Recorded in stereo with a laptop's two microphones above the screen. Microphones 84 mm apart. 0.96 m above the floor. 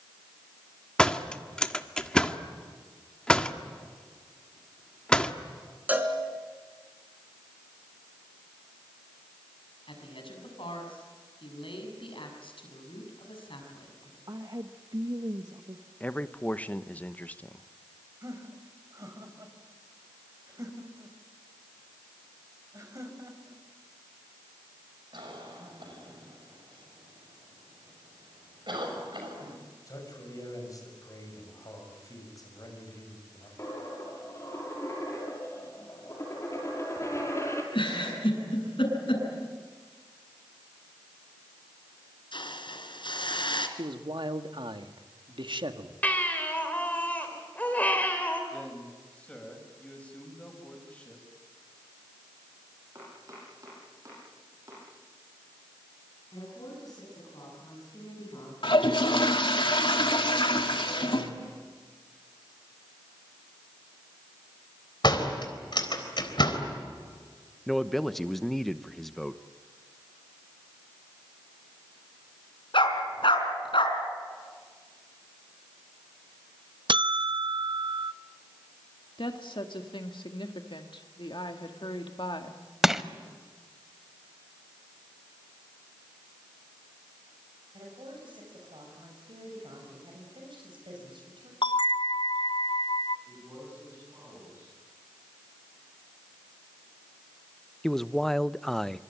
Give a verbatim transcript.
At the edge of the forest, he laid the axe to the root of a sapling. I had feelings of it. Every portion is interesting. Don't realize the brave and hard feelings of remedy. He was wild-eyed, disheveled. Then, sir, you assume they'll board the ship? At a quarter to six o'clock on Steamer Dumont. No ability was needed for his vote. Death sets a thing significant, the eye had hurried by. At a quarter to six o'clock on Steamer Dumont, having finished his business, returned. It was as follows. He was wild-eyed.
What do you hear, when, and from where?
1.0 s a door slam: 10° left (ahead or behind), 1.5 m
5.9 s a cowbell: 15° right (ahead or behind), 4.5 m
9.9 s a woman speaking: 85° left, 7 m
14.3 s a woman speaking: 55° right (ahead or behind), 1.2 m
16.0 s a man speaking: 15° left (ahead or behind), 0.8 m
18.2 s laughter: 40° right (ahead or behind), 6.5 m
25.1 s a cough: 65° right (ahead or behind), 6.5 m
29.9 s a man speaking: 40° left (ahead or behind), 6.5 m
33.6 s a dropped coin: 35° left (ahead or behind), 6.5 m
37.7 s a giggle: 85° left, 8 m
42.3 s a hiss: 70° left (ahead or behind), 2 m
43.8 s a man speaking: 70° right (ahead or behind), 1.7 m
46.0 s a baby crying: 20° left (ahead or behind), 3 m
48.5 s a man speaking: 15° left (ahead or behind), 6.5 m
53.0 s chopping: 40° right (ahead or behind), 8.5 m
56.3 s a woman speaking: 45° left (ahead or behind), 8.5 m
58.6 s a toilet flushing: 75° left (ahead or behind), 2 m
65.0 s a door slam: 60° left (ahead or behind), 3.5 m
67.7 s a man speaking: 5° left (ahead or behind), 0.9 m
72.7 s a dog barking: 75° left (ahead or behind), 3.5 m
76.9 s a buzzer: 70° right (ahead or behind), 0.6 m
79.2 s a woman speaking: 70° left (ahead or behind), 2 m
82.8 s crushing: 5° right (ahead or behind), 0.8 m
87.7 s a woman speaking: 70° right (ahead or behind), 6 m
91.6 s a bell: 70° left (ahead or behind), 0.6 m
93.3 s a man speaking: 30° right (ahead or behind), 9 m
97.8 s a man speaking: 5° left (ahead or behind), 0.6 m